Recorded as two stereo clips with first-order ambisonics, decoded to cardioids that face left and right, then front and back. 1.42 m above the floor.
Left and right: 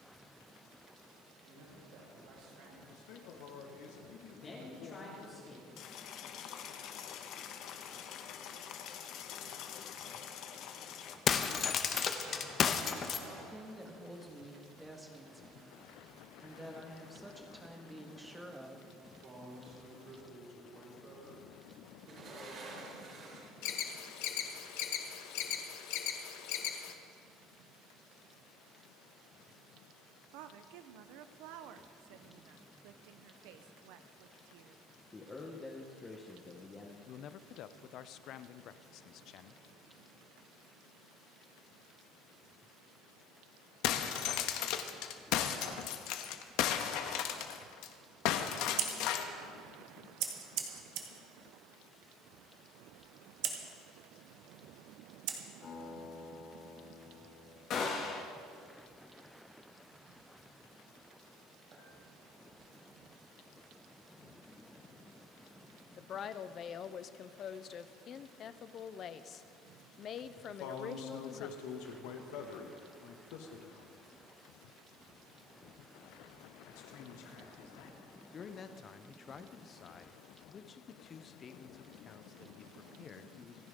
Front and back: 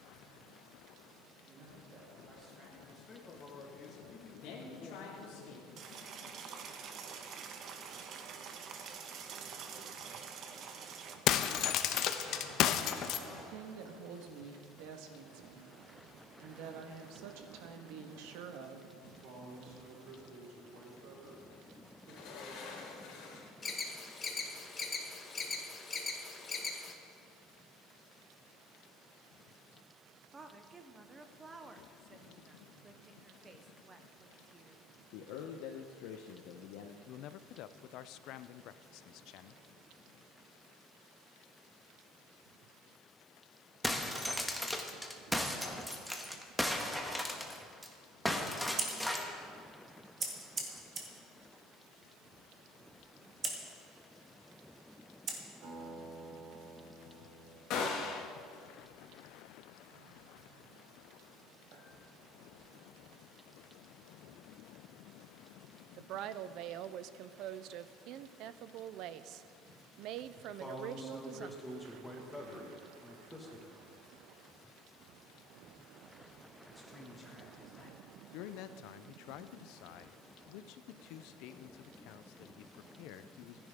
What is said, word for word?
Then try to escape. The thing that holds me fascinates me, and that I have such a time being sure of. Father, give Mother a flower, said Nina, lifting her face wet with tears. The early demonstrations of the end. You'll never put up with our scrambling breakfast, Miss Channing. The bridal veil was composed of ineffable lace, made from an original design. Crystals are quite feathery, like crystal. Strange fact is that during that time he tried to decide which of the two statements of accounts that he prepared he was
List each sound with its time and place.
1.4 s a man speaking: 110° right, 6.5 m; by 2.8 s 105° right, 7 m
2.9 s a man speaking: 70° left, 1.6 m
4.4 s a man speaking: 25° left, 2.5 m
5.8 s boiling: 130° left, 0.9 m
11.3 s breaking glass: 35° left, 0.8 m
13.3 s a woman speaking: 175° right, 1.6 m
19.1 s a man speaking: 145° right, 4.5 m
22.0 s a sliding door: 40° right, 4 m
23.6 s an alarm: 70° left, 1.2 m
30.3 s a woman speaking: 105° right, 0.8 m
35.1 s a man speaking: 15° left, 1.1 m
37.1 s a man speaking: 40° left, 0.5 m
43.8 s breaking glass: 90° left, 1.0 m
48.8 s scissors: 115° right, 1.7 m
55.6 s a guitar: 150° left, 5 m
57.7 s a gunshot: 40° left, 2 m
61.7 s a clink: 145° right, 3.5 m
66.0 s a woman speaking: 145° left, 0.6 m
70.5 s a man speaking: 90° left, 2.0 m
76.7 s a man speaking: 90° left, 2.5 m
78.3 s a man speaking: 25° left, 0.6 m